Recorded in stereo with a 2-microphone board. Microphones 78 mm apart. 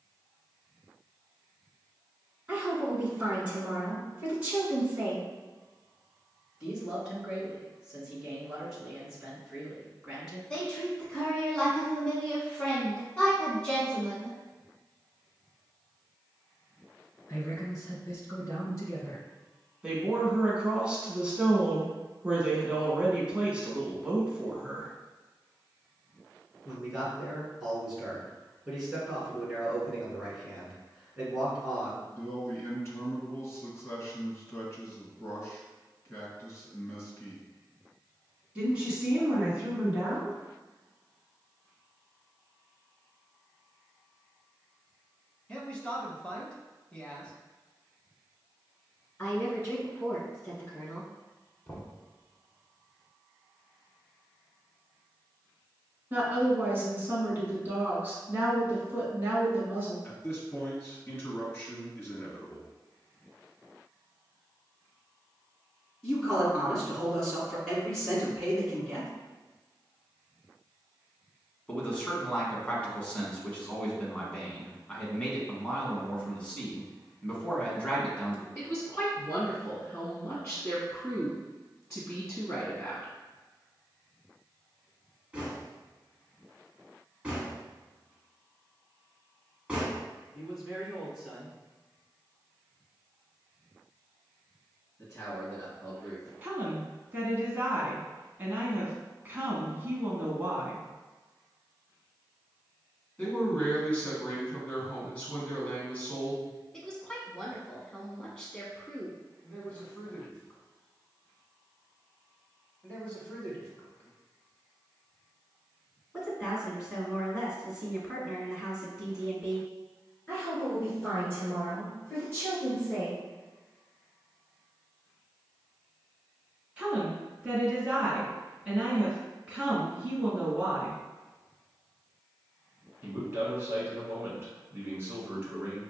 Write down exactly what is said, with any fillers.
I hope it will be fine tomorrow, for the children's sake. These loved him greatly, since he gained largely and spent freely, granting they treat the courier like a familiar friend, like a gentleman. I reckons had best go down together. They bore her across to the stone, where they had already placed a little boat for her. When we got there, all was dark, but he stepped off into a narrow opening on the right hand. They walked on below the interminable succession of stretches of brush, cactus, and mesquite. Didn't you see him when I threw him down? Can't we stop and fight? He asked. I never drink port, said the colonel. Not otherwise in summer do the dogs, now with the foot, now with the muzzle. At this point, interruption is inevitable. You call it honest to hold us up for every cent of pay they can get? But with a certain lack of practical sense which has always been my bane, I had made it a mile or more from the sea, and before I had dragged it down to... It was quite wonderful how much there proved to be to write about. He was very old, son. The tower that upheld Ruth. Tell him that it is I, and I have come, he will know why. They were rarely separated from their homes when their land was sold. It was quite wonderful how much there proved. There was a further difficulty. There was a further difficulty. What's a thousand or so more or less to the senior partner in the house of D D and B? I hope it will be fine tomorrow, for the children's sake. Tell him that it is I, and I have come, he will know why. He moved out of sight in a moment, leaving Silver to arrange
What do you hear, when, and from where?
2.5 s a woman speaking: 15° right (ahead or behind), 1.6 m
6.6 s a man speaking: 5° right (ahead or behind), 1.9 m
10.5 s a woman speaking: 10° left (ahead or behind), 1.3 m
17.3 s a woman speaking: 35° left (ahead or behind), 1.9 m
19.8 s a woman speaking: 15° right (ahead or behind), 1.0 m
26.6 s a man speaking: 5° right (ahead or behind), 1.8 m
32.2 s a man speaking: 35° left (ahead or behind), 1.5 m
38.5 s a woman speaking: 15° right (ahead or behind), 1.7 m
45.5 s a man speaking: 15° left (ahead or behind), 1.1 m
49.2 s a woman speaking: 30° left (ahead or behind), 1.7 m
51.7 s knocking: 20° left (ahead or behind), 1.2 m
56.1 s a woman speaking: 25° right (ahead or behind), 1.4 m
60.0 s a man speaking: 30° left (ahead or behind), 1.7 m
66.0 s a man speaking: 5° left (ahead or behind), 1.9 m
71.7 s a man speaking: 15° left (ahead or behind), 1.2 m
78.5 s a woman speaking: 30° left (ahead or behind), 1.5 m
85.3 s knocking: 15° right (ahead or behind), 1.3 m
90.3 s a man speaking: 5° right (ahead or behind), 1.7 m
95.0 s a man speaking: 25° left (ahead or behind), 1.8 m
96.4 s a woman speaking: 25° right (ahead or behind), 1.1 m
103.2 s a man speaking: 20° left (ahead or behind), 1.6 m
106.7 s a woman speaking: 10° left (ahead or behind), 1.0 m
109.4 s a man speaking: 20° left (ahead or behind), 1.5 m
112.8 s a man speaking: 20° left (ahead or behind), 1.4 m
116.1 s a woman speaking: 5° right (ahead or behind), 1.6 m
120.3 s a woman speaking: 25° left (ahead or behind), 2.0 m
126.8 s a woman speaking: 15° right (ahead or behind), 1.2 m
133.0 s a man speaking: 30° right (ahead or behind), 1.5 m